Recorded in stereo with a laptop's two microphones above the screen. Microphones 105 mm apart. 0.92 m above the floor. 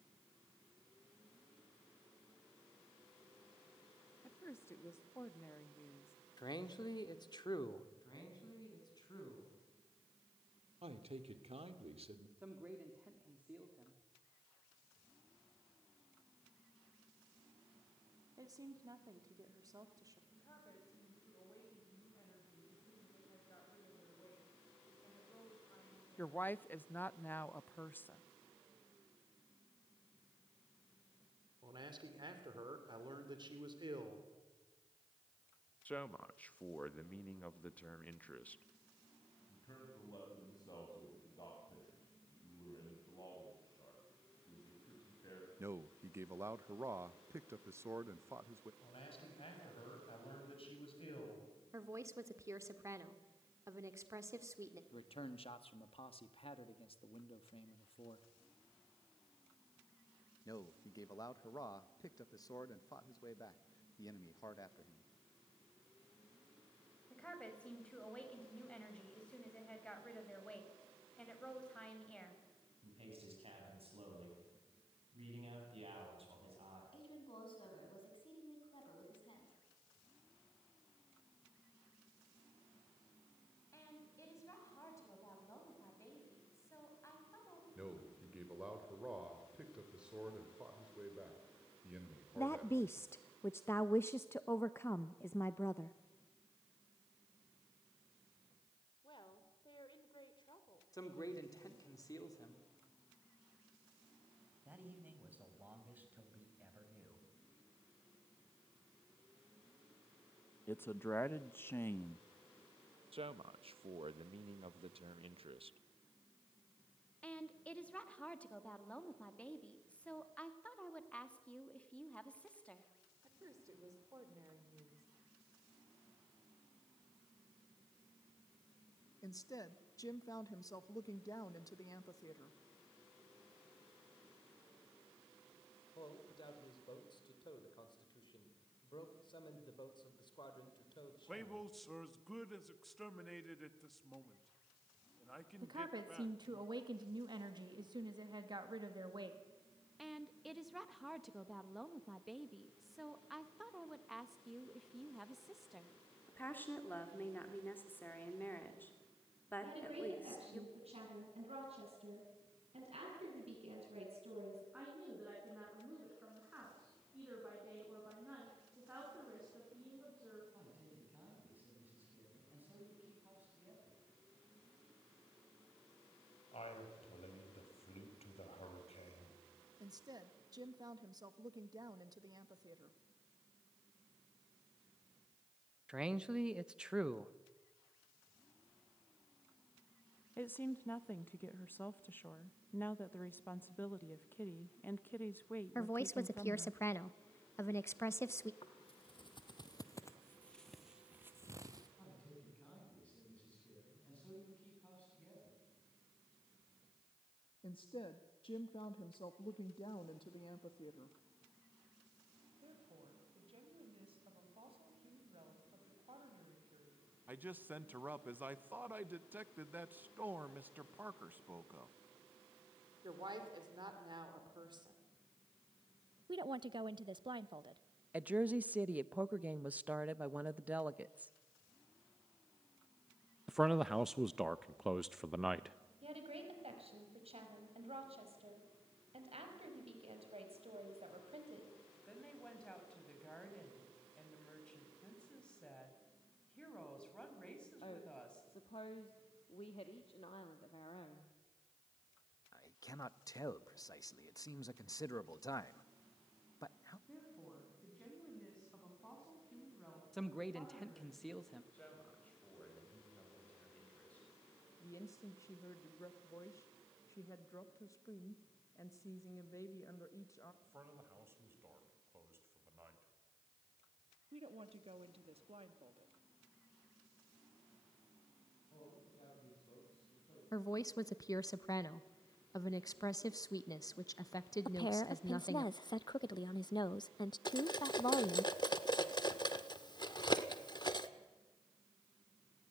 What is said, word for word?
At first it was ordinary news. Strangely, it's true. Strangely, it's true. I take it kindly, Sidney. Some great intent concealed him. It seemed nothing to get herself to shut. The carpet seemed to awaken new energy, which had got rid of her weight. And it rose on. Your wife is not now a person. On asking after her, I learned that she was ill. So much for the meaning of the term interest. He turned to the left of himself with the dock pictures. You were in his lawless charge. No, he gave a loud hurrah, picked up his sword, and fought his way. On asking after her, I learned that she was ill. Her voice was a pure soprano, of an expressive sweetness. Return shots from the posse pattered against the window frame of the fort. No, he gave a loud hurrah, picked up his sword, and fought his way back, the enemy hard after him. The carpet seemed to awaken new energy as soon as it had got rid of their weight, and it rose high in the air. He paced his cabin slowly, reading out the hours while his eye. Adrian Blow-Stover was exceedingly clever with his pen. And it is not hard to look out alone with our baby, so I thought... No, he gave a loud hurrah, picked up the sword, and fought his way back, the enemy. That beast which thou wishest to overcome is my brother. Well, they are in great trouble. Some great intent conceals him. That evening was the longest Toby ever knew. It's a dreaded shame. So much for the meaning of the term interest. And it is right hard to go about alone with my baby, so I thought I would ask you if you have a sister. At first it was ordinary news. Instead, Jim found himself looking down into the amphitheater. Hull put out his boats to tow the Constitution. Broke summoned the boats of the squadron to tow the Quabos are as good as exterminated at this moment. And I can the carpet seemed to awaken to new energy as soon as it had got rid of their weight. And it is right hard to go about alone with my baby, so I thought I would ask you if you have a sister. A passionate love may not be necessary in marriage, but at least... You... Chatham and Rochester, and after he began to write stories, I knew that I could not remove it from the house, either by day or by night, without the risk of being observed. I take it kindly, said Missus Gill, and so you keep house together. I'll play the flute to the hurricane. Instead, Jim found himself looking down into the amphitheater. Strangely, it's true. It seemed nothing to get herself to shore, now that the responsibility of Kitty and Kitty's weight... Her voice was a pure soprano, of an expressive sweet... I take it kindly, said Missus Gill, and so you keep house together. Instead, Jim found himself looking down into the amphitheater. Therefore, the genuineness of a fossil human relic of the Quaternary period... I just sent her up as I thought I detected that storm Mister Parker spoke of. Your wife is not now a person. We don't want to go into this blindfolded. At Jersey City, a poker game was started by one of the delegates. The front of the house was dark and closed for the night. He had a great affection for Chatham and Rochester, and after he began to write stories that were printed... Then they went out to the garden, and the merchant princess said, "Heroes, run races oh, with us." Suppose we had each an island of our own. I cannot tell precisely. It seems a considerable time. But how... Therefore, the genuineness of a fossil human relic... Some great intent conceals him. So much for the meaning of the term interest. The instant she heard the gruff voice, she had dropped her screen and seizing a baby under each arm... The front of the house was dark, closed for the night. We don't want to go into this blindfolded. Her voice was a pure soprano, of an expressive sweetness which affected notes as nothing else. A pair of pince-nez sat crookedly on his nose, and two fat volumes...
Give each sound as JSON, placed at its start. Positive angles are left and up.
{"t": 4.2, "sound": "a woman speaking", "side_deg": 25, "distance_m": 1.7}
{"t": 6.4, "sound": "a man speaking", "side_deg": 45, "distance_m": 2.0}
{"t": 8.0, "sound": "a man speaking", "side_deg": 40, "distance_m": 8.0}
{"t": 10.8, "sound": "a man speaking", "side_deg": -70, "distance_m": 2.5}
{"t": 12.4, "sound": "a man speaking", "side_deg": -15, "distance_m": 2.5}
{"t": 18.4, "sound": "a woman speaking", "side_deg": -35, "distance_m": 2.0}
{"t": 20.3, "sound": "a woman speaking", "side_deg": 35, "distance_m": 6.5}
{"t": 26.2, "sound": "a woman speaking", "side_deg": 20, "distance_m": 0.5}
{"t": 31.6, "sound": "a man speaking", "side_deg": -45, "distance_m": 3.0}
{"t": 35.9, "sound": "a man speaking", "side_deg": 15, "distance_m": 1.0}
{"t": 39.5, "sound": "a man speaking", "side_deg": 40, "distance_m": 5.5}
{"t": 45.6, "sound": "a man speaking", "side_deg": -25, "distance_m": 0.5}
{"t": 48.8, "sound": "a man speaking", "side_deg": 60, "distance_m": 7.0}
{"t": 51.7, "sound": "a woman speaking", "side_deg": -25, "distance_m": 2.0}
{"t": 54.9, "sound": "a man speaking", "side_deg": 65, "distance_m": 1.6}
{"t": 60.5, "sound": "a man speaking", "side_deg": 35, "distance_m": 1.1}
{"t": 67.1, "sound": "a woman speaking", "side_deg": 10, "distance_m": 6.5}
{"t": 72.8, "sound": "a man speaking", "side_deg": -65, "distance_m": 8.5}
{"t": 76.9, "sound": "a woman speaking", "side_deg": 55, "distance_m": 6.5}
{"t": 83.7, "sound": "a woman speaking", "side_deg": 25, "distance_m": 5.5}
{"t": 87.8, "sound": "a man speaking", "side_deg": -10, "distance_m": 3.0}
{"t": 92.4, "sound": "a woman speaking", "side_deg": 25, "distance_m": 0.6}
{"t": 99.0, "sound": "a woman speaking", "side_deg": 50, "distance_m": 3.5}
{"t": 100.9, "sound": "a man speaking", "side_deg": 35, "distance_m": 2.5}
{"t": 104.7, "sound": "a man speaking", "side_deg": -15, "distance_m": 5.5}
{"t": 110.7, "sound": "a man speaking", "side_deg": 20, "distance_m": 0.6}
{"t": 113.1, "sound": "a man speaking", "side_deg": -60, "distance_m": 0.9}
{"t": 117.2, "sound": "a woman speaking", "side_deg": 10, "distance_m": 1.7}
{"t": 123.2, "sound": "a woman speaking", "side_deg": -30, "distance_m": 2.5}
{"t": 129.2, "sound": "a woman speaking", "side_deg": 35, "distance_m": 0.9}
{"t": 136.0, "sound": "a man speaking", "side_deg": 50, "distance_m": 3.0}
{"t": 141.1, "sound": "a man speaking", "side_deg": 0, "distance_m": 1.4}
{"t": 145.6, "sound": "a woman speaking", "side_deg": -45, "distance_m": 1.8}
{"t": 150.0, "sound": "a woman speaking", "side_deg": 0, "distance_m": 1.2}
{"t": 156.3, "sound": "a woman speaking", "side_deg": 15, "distance_m": 2.5}
{"t": 159.6, "sound": "a woman speaking", "side_deg": -75, "distance_m": 9.5}
{"t": 164.7, "sound": "a woman speaking", "side_deg": -10, "distance_m": 8.5}
{"t": 170.5, "sound": "a man speaking", "side_deg": -20, "distance_m": 8.0}
{"t": 176.5, "sound": "a man speaking", "side_deg": 75, "distance_m": 5.0}
{"t": 179.8, "sound": "a woman speaking", "side_deg": -40, "distance_m": 1.3}
{"t": 185.9, "sound": "a man speaking", "side_deg": -10, "distance_m": 0.8}
{"t": 190.4, "sound": "a woman speaking", "side_deg": 20, "distance_m": 0.6}
{"t": 195.8, "sound": "a woman speaking", "side_deg": 25, "distance_m": 0.7}
{"t": 198.6, "sound": "footsteps", "side_deg": 60, "distance_m": 2.0}
{"t": 202.0, "sound": "a man speaking", "side_deg": 10, "distance_m": 10.0}
{"t": 207.6, "sound": "a woman speaking", "side_deg": 55, "distance_m": 1.3}
{"t": 212.6, "sound": "a woman speaking", "side_deg": -60, "distance_m": 4.5}
{"t": 217.3, "sound": "a man speaking", "side_deg": -15, "distance_m": 0.8}
{"t": 223.0, "sound": "a woman speaking", "side_deg": -45, "distance_m": 3.0}
{"t": 226.3, "sound": "a woman speaking", "side_deg": -45, "distance_m": 0.8}
{"t": 228.1, "sound": "a woman speaking", "side_deg": -15, "distance_m": 0.9}
{"t": 233.5, "sound": "a man speaking", "side_deg": -5, "distance_m": 0.5}
{"t": 236.0, "sound": "a woman speaking", "side_deg": -70, "distance_m": 6.0}
{"t": 242.1, "sound": "a woman speaking", "side_deg": 10, "distance_m": 7.0}
{"t": 247.8, "sound": "a woman speaking", "side_deg": 65, "distance_m": 1.3}
{"t": 252.5, "sound": "a man speaking", "side_deg": 35, "distance_m": 0.9}
{"t": 257.1, "sound": "a woman speaking", "side_deg": 10, "distance_m": 6.5}
{"t": 260.1, "sound": "a man speaking", "side_deg": 0, "distance_m": 0.9}
{"t": 261.7, "sound": "a man speaking", "side_deg": 15, "distance_m": 6.0}
{"t": 264.8, "sound": "a woman speaking", "side_deg": 30, "distance_m": 1.1}
{"t": 270.6, "sound": "a man speaking", "side_deg": -20, "distance_m": 4.5}
{"t": 274.3, "sound": "a woman speaking", "side_deg": -70, "distance_m": 1.9}
{"t": 278.7, "sound": "a man speaking", "side_deg": 80, "distance_m": 7.0}
{"t": 280.5, "sound": "a woman speaking", "side_deg": 35, "distance_m": 0.9}
{"t": 284.6, "sound": "a woman speaking", "side_deg": 45, "distance_m": 0.5}
{"t": 287.4, "sound": "cutlery clinking", "side_deg": 45, "distance_m": 1.4}